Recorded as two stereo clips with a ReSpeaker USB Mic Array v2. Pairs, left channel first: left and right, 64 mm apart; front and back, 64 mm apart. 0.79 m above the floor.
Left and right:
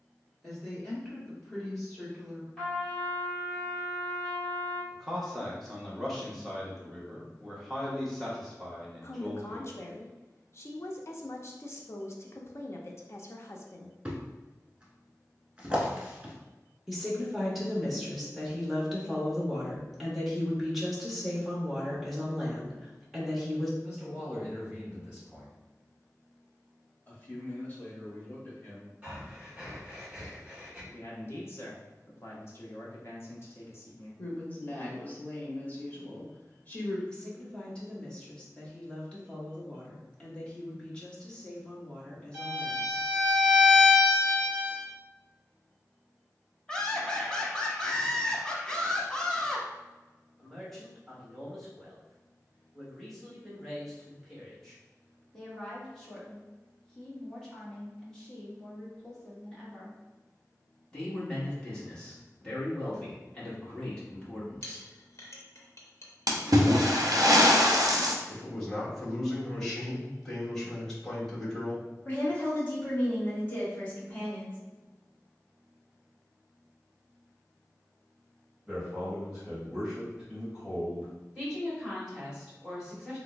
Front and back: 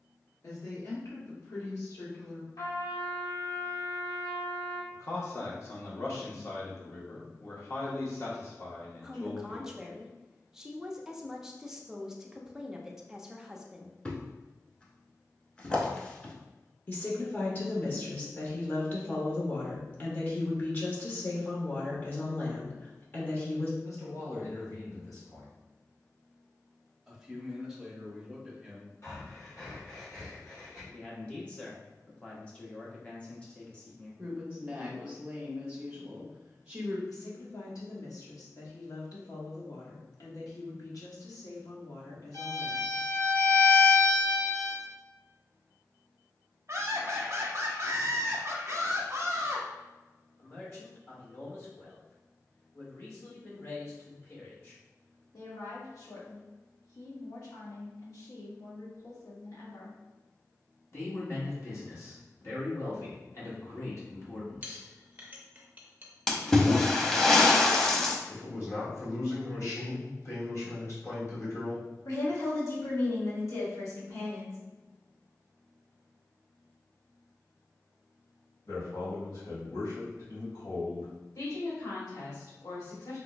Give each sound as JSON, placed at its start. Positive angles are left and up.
{"t": 0.4, "sound": "a woman speaking", "azimuth_deg": 5, "distance_m": 1.7}
{"t": 2.6, "sound": "a trumpet", "azimuth_deg": 10, "distance_m": 1.5}
{"t": 4.9, "sound": "a man speaking", "azimuth_deg": 0, "distance_m": 0.8}
{"t": 9.0, "sound": "a woman speaking", "azimuth_deg": 100, "distance_m": 0.6}
{"t": 14.1, "sound": "a thud", "azimuth_deg": -45, "distance_m": 0.8}
{"t": 16.9, "sound": "a woman speaking", "azimuth_deg": -5, "distance_m": 0.9}
{"t": 23.8, "sound": "a man speaking", "azimuth_deg": -15, "distance_m": 1.9}
{"t": 27.1, "sound": "a man speaking", "azimuth_deg": 105, "distance_m": 1.0}
{"t": 29.0, "sound": "breathing", "azimuth_deg": -20, "distance_m": 1.9}
{"t": 30.9, "sound": "a man speaking", "azimuth_deg": 65, "distance_m": 0.9}
{"t": 34.2, "sound": "a woman speaking", "azimuth_deg": 125, "distance_m": 0.8}
{"t": 37.1, "sound": "a woman speaking", "azimuth_deg": 15, "distance_m": 1.1}
{"t": 42.3, "sound": "a violin", "azimuth_deg": -25, "distance_m": 1.9}
{"t": 46.7, "sound": "laughter", "azimuth_deg": 165, "distance_m": 0.7}
{"t": 50.4, "sound": "a man speaking", "azimuth_deg": 5, "distance_m": 1.3}
{"t": 55.3, "sound": "a woman speaking", "azimuth_deg": 10, "distance_m": 1.2}
{"t": 60.9, "sound": "a man speaking", "azimuth_deg": 15, "distance_m": 1.3}
{"t": 64.6, "sound": "a clink", "azimuth_deg": 115, "distance_m": 0.6}
{"t": 66.3, "sound": "a splash", "azimuth_deg": -80, "distance_m": 0.5}
{"t": 68.3, "sound": "a man speaking", "azimuth_deg": 10, "distance_m": 1.3}
{"t": 72.0, "sound": "a woman speaking", "azimuth_deg": 25, "distance_m": 1.7}
{"t": 78.7, "sound": "a man speaking", "azimuth_deg": -10, "distance_m": 1.8}
{"t": 81.3, "sound": "a woman speaking", "azimuth_deg": -5, "distance_m": 1.8}